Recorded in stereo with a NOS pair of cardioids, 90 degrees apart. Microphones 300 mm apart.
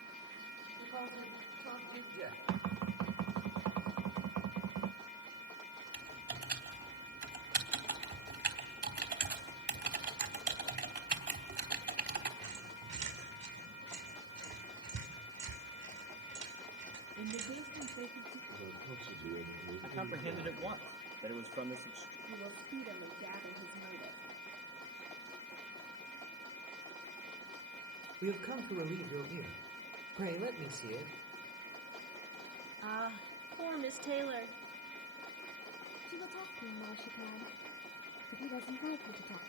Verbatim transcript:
Sadece I comprehended at once that it was from this extreme. He will speedily gather his notice. We have come to relieve your ear. Pray, let me see it. Ah, poor Miss Taylor. She will talk to him while she can. But he doesn't like her to talk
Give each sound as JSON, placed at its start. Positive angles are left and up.
{"t": 0.8, "sound": "a woman speaking", "azimuth_deg": -55, "distance_m": 5.5}
{"t": 2.5, "sound": "knocking", "azimuth_deg": -70, "distance_m": 1.0}
{"t": 5.9, "sound": "typing on a keyboard", "azimuth_deg": -35, "distance_m": 3.5}
{"t": 12.4, "sound": "a squeak", "azimuth_deg": -55, "distance_m": 7.5}
{"t": 17.2, "sound": "a woman speaking", "azimuth_deg": -65, "distance_m": 2.5}
{"t": 18.5, "sound": "a man speaking", "azimuth_deg": -65, "distance_m": 4.5}
{"t": 19.8, "sound": "a man speaking", "azimuth_deg": -20, "distance_m": 2.0}
{"t": 22.3, "sound": "a woman speaking", "azimuth_deg": -35, "distance_m": 3.0}
{"t": 28.2, "sound": "a man speaking", "azimuth_deg": -30, "distance_m": 2.5}
{"t": 32.8, "sound": "a woman speaking", "azimuth_deg": -40, "distance_m": 1.5}
{"t": 36.1, "sound": "a woman speaking", "azimuth_deg": 35, "distance_m": 1.0}